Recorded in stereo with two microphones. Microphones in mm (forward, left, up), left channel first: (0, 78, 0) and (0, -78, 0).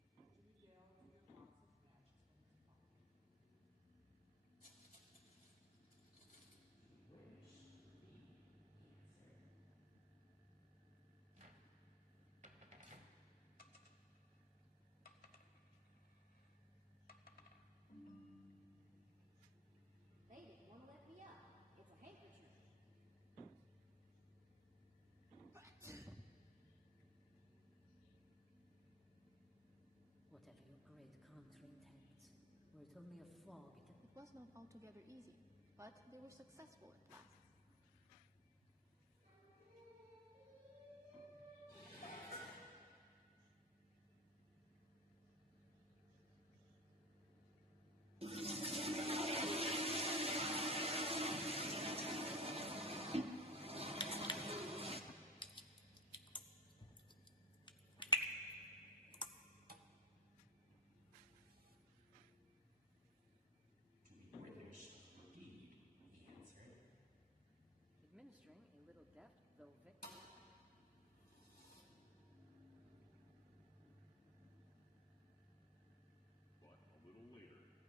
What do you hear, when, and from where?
0.3 s a woman speaking: 40° right (ahead or behind), 4 m
4.6 s cutlery clinking: 60° left (ahead or behind), 1.8 m
6.8 s a woman speaking: 35° left (ahead or behind), 7.5 m
11.4 s a cupboard door: 50° right (ahead or behind), 1.0 m
13.6 s a dropped coin: 70° left (ahead or behind), 0.8 m
17.9 s a ringtone: 55° left (ahead or behind), 1.6 m
20.3 s a woman speaking: 55° right (ahead or behind), 1.1 m
25.5 s a sneeze: 20° right (ahead or behind), 0.6 m
30.3 s a woman speaking: centre (ahead or behind), 1.3 m
34.0 s a woman speaking: 20° right (ahead or behind), 0.7 m
39.2 s singing: 70° right (ahead or behind), 7.5 m
41.7 s dishes clattering: 80° left, 2.5 m
48.2 s a toilet flushing: 40° right (ahead or behind), 0.7 m
54.0 s crushing: 30° left (ahead or behind), 0.5 m
59.7 s a thud: 75° right (ahead or behind), 0.7 m
64.0 s a woman speaking: 70° right (ahead or behind), 4.5 m
68.0 s a man speaking: 10° right (ahead or behind), 0.8 m
70.0 s a thud: 75° left (ahead or behind), 2 m
76.6 s a man speaking: 30° left (ahead or behind), 1.1 m